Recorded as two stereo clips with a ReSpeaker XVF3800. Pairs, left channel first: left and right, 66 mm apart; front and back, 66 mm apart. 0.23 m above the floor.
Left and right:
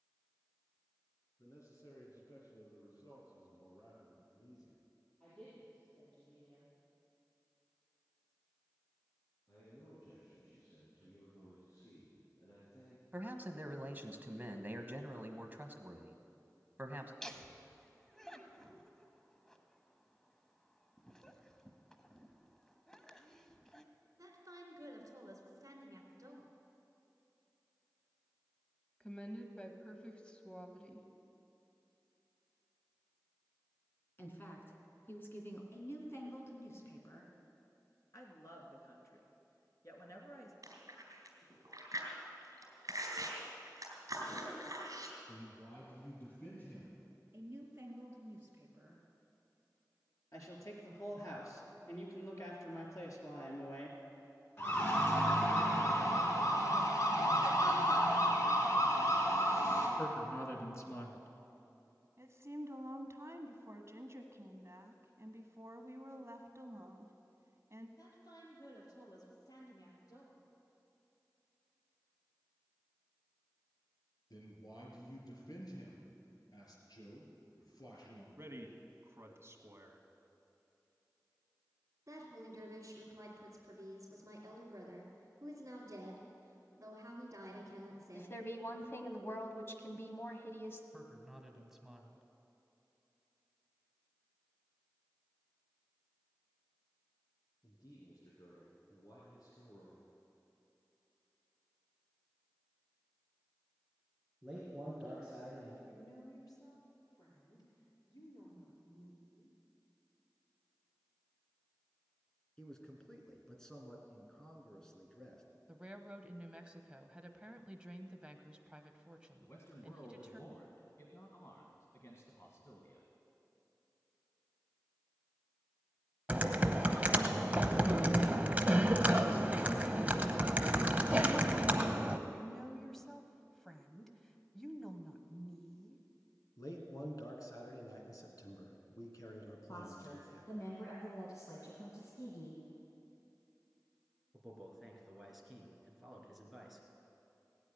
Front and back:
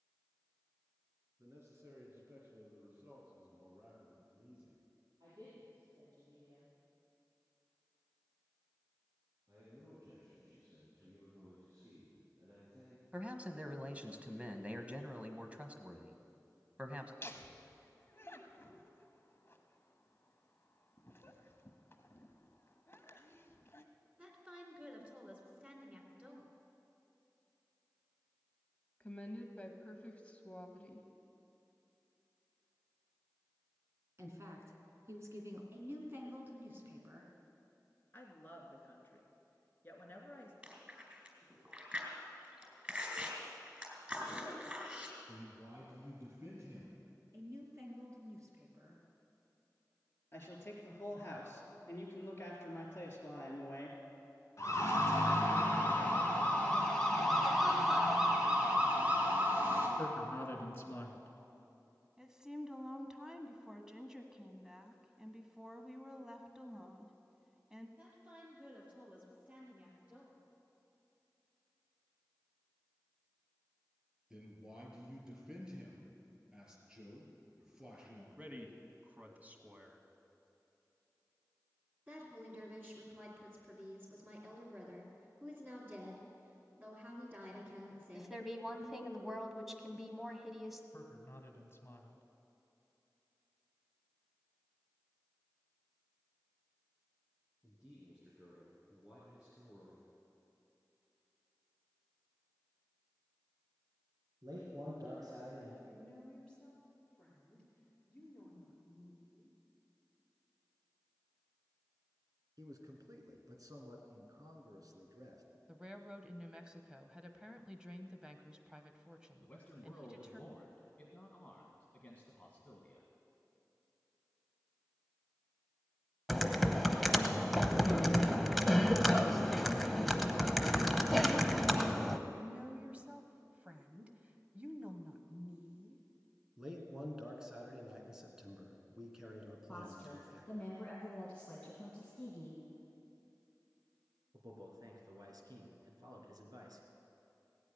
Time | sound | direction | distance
1.4 | a man speaking | 130° left | 3.5 m
5.2 | a woman speaking | 165° left | 6 m
9.5 | a man speaking | 130° left | 5 m
13.1 | a man speaking | 125° right | 1.2 m
17.2 | laughter | 15° left | 1.2 m
24.2 | a woman speaking | 115° right | 2.5 m
29.0 | a woman speaking | 40° left | 1.3 m
34.2 | a woman speaking | 145° left | 2.5 m
35.7 | a woman speaking | 130° left | 2.5 m
38.1 | a woman speaking | 60° left | 2.5 m
40.6 | chewing | 115° right | 3.5 m
45.3 | a man speaking | 145° left | 2.5 m
47.3 | a woman speaking | 150° right | 3 m
50.3 | a man speaking | 55° left | 4 m
54.6 | a siren | 40° left | 3.5 m
60.0 | a man speaking | 50° left | 2 m
62.2 | a woman speaking | 105° right | 1.4 m
68.0 | a woman speaking | 110° left | 5 m
74.3 | a man speaking | 100° left | 4 m
78.4 | a man speaking | 120° right | 1.6 m
82.1 | a woman speaking | 120° right | 2.5 m
88.1 | a woman speaking | 95° left | 1.3 m
90.9 | a man speaking | 10° right | 1.8 m
97.6 | a man speaking | 105° left | 3 m
104.4 | a man speaking | 175° left | 4 m
105.8 | a woman speaking | 75° left | 5 m
112.6 | a man speaking | 170° left | 2.5 m
115.7 | a woman speaking | 130° right | 0.9 m
119.4 | a man speaking | 60° left | 1.6 m
126.3 | typing on a keyboard | 90° right | 0.8 m
132.3 | a woman speaking | 170° left | 1.0 m
136.6 | a man speaking | 100° left | 2.5 m
139.7 | a woman speaking | 70° left | 2.5 m
144.3 | a man speaking | 175° right | 2.5 m